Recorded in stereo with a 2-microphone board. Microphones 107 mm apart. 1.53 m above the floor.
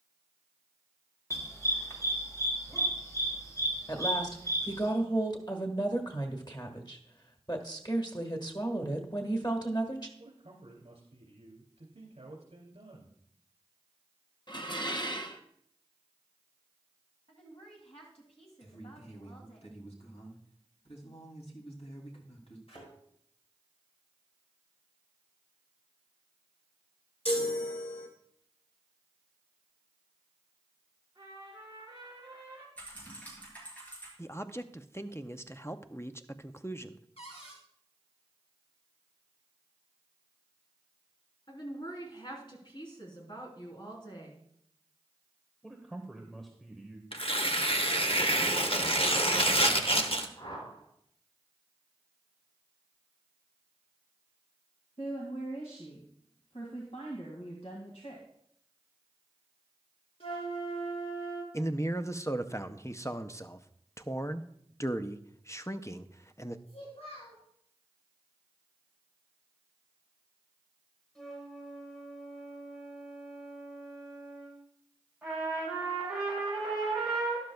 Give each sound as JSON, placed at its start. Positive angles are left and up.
{"t": 1.3, "sound": "a dog barking", "side_deg": 30, "distance_m": 2.0}
{"t": 3.9, "sound": "a woman speaking", "side_deg": 40, "distance_m": 1.6}
{"t": 10.2, "sound": "a man speaking", "side_deg": -75, "distance_m": 2.5}
{"t": 14.5, "sound": "dishes clattering", "side_deg": 45, "distance_m": 0.8}
{"t": 17.3, "sound": "a woman speaking", "side_deg": 75, "distance_m": 2.0}
{"t": 18.6, "sound": "a man speaking", "side_deg": 90, "distance_m": 3.0}
{"t": 22.7, "sound": "a thud", "side_deg": 70, "distance_m": 4.5}
{"t": 27.2, "sound": "a chime", "side_deg": 55, "distance_m": 2.0}
{"t": 31.1, "sound": "a trumpet", "side_deg": -35, "distance_m": 4.5}
{"t": 32.8, "sound": "typing on a keyboard", "side_deg": 15, "distance_m": 5.5}
{"t": 34.2, "sound": "a man speaking", "side_deg": 25, "distance_m": 0.6}
{"t": 37.2, "sound": "a cupboard door", "side_deg": 70, "distance_m": 2.5}
{"t": 41.5, "sound": "a woman speaking", "side_deg": 45, "distance_m": 3.5}
{"t": 45.6, "sound": "a man speaking", "side_deg": 0, "distance_m": 1.0}
{"t": 47.1, "sound": "tearing paper", "side_deg": 60, "distance_m": 0.9}
{"t": 50.4, "sound": "a whoosh", "side_deg": 65, "distance_m": 5.5}
{"t": 55.0, "sound": "a woman speaking", "side_deg": 80, "distance_m": 2.0}
{"t": 60.2, "sound": "a flute", "side_deg": 70, "distance_m": 2.5}
{"t": 61.5, "sound": "a man speaking", "side_deg": 25, "distance_m": 0.5}
{"t": 66.7, "sound": "a child speaking", "side_deg": 85, "distance_m": 7.5}
{"t": 71.2, "sound": "a flute", "side_deg": 5, "distance_m": 1.6}
{"t": 75.2, "sound": "a trumpet", "side_deg": -10, "distance_m": 5.5}